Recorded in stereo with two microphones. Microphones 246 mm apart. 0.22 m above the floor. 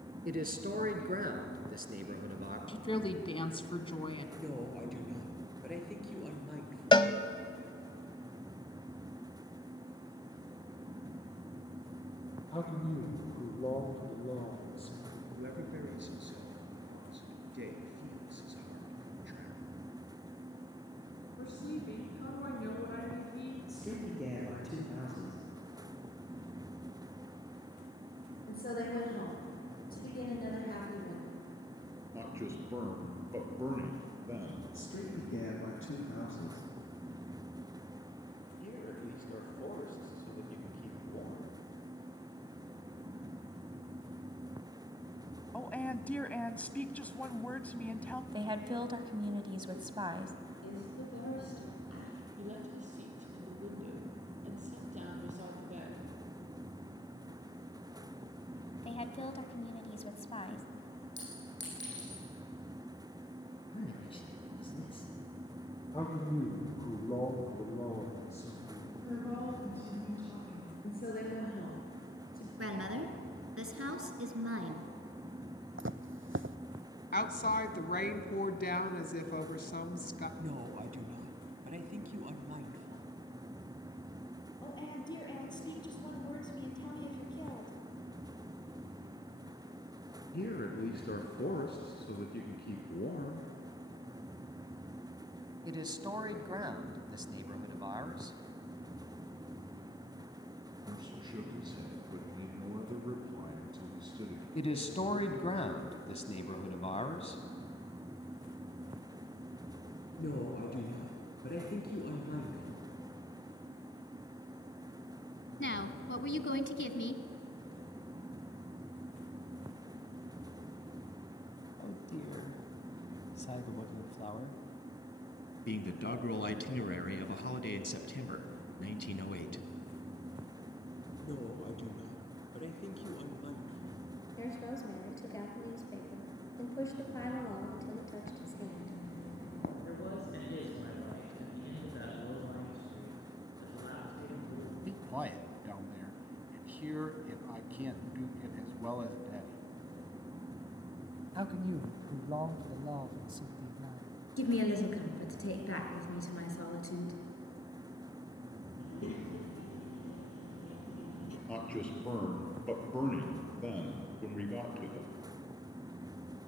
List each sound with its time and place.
0.2 s a man speaking: 35° right (ahead or behind), 2.5 m
2.7 s a woman speaking: 20° left (ahead or behind), 1.8 m
4.4 s a woman speaking: centre (ahead or behind), 4.5 m
6.9 s a cowbell: 20° left (ahead or behind), 1.0 m
12.5 s a man speaking: 25° left (ahead or behind), 6.5 m
15.3 s a man speaking: 50° right (ahead or behind), 4.5 m
21.4 s a woman speaking: 45° left (ahead or behind), 2.5 m
23.7 s a man speaking: centre (ahead or behind), 5 m
28.5 s a woman speaking: 40° left (ahead or behind), 8.5 m
32.1 s a man speaking: 10° right (ahead or behind), 3.5 m
34.7 s a man speaking: 55° left (ahead or behind), 5 m
38.6 s a man speaking: 35° left (ahead or behind), 5.5 m
45.5 s a woman speaking: 5° left (ahead or behind), 1.1 m
48.3 s a woman speaking: 20° right (ahead or behind), 1.4 m
50.6 s a woman speaking: 70° left (ahead or behind), 8 m
52.4 s a woman speaking: 30° right (ahead or behind), 6.5 m
58.8 s a woman speaking: 25° left (ahead or behind), 1.6 m
61.2 s a clink: 45° left (ahead or behind), 8 m
63.7 s a man speaking: 20° left (ahead or behind), 2.5 m
65.9 s a man speaking: 15° left (ahead or behind), 5.5 m
69.0 s a woman speaking: 5° left (ahead or behind), 8 m
70.8 s a woman speaking: 35° left (ahead or behind), 3.5 m
72.6 s a woman speaking: 65° right (ahead or behind), 2.5 m
75.8 s footsteps: 55° right (ahead or behind), 0.7 m
77.1 s a woman speaking: 40° left (ahead or behind), 1.4 m
80.4 s a woman speaking: 35° right (ahead or behind), 1.3 m
84.6 s a woman speaking: 15° left (ahead or behind), 4.5 m
90.3 s a man speaking: 45° left (ahead or behind), 1.8 m
95.7 s a man speaking: 15° right (ahead or behind), 1.4 m
100.8 s a man speaking: 20° right (ahead or behind), 2 m
104.5 s a man speaking: 25° left (ahead or behind), 1.1 m
110.2 s a woman speaking: 40° left (ahead or behind), 2.5 m
115.6 s a woman speaking: 50° left (ahead or behind), 1.5 m
121.8 s a man speaking: 25° left (ahead or behind), 1.1 m
125.7 s a man speaking: 50° left (ahead or behind), 1.7 m
131.2 s a woman speaking: 25° left (ahead or behind), 2.5 m
134.4 s a woman speaking: 10° left (ahead or behind), 5 m
138.3 s writing: 45° left (ahead or behind), 1.4 m
139.8 s a man speaking: 45° left (ahead or behind), 3 m
144.8 s a man speaking: 5° right (ahead or behind), 1.3 m
151.3 s a man speaking: 20° right (ahead or behind), 1.0 m
154.4 s a woman speaking: 65° left (ahead or behind), 3.5 m
158.8 s a child speaking: 70° left (ahead or behind), 3 m
161.5 s a man speaking: 5° left (ahead or behind), 4.5 m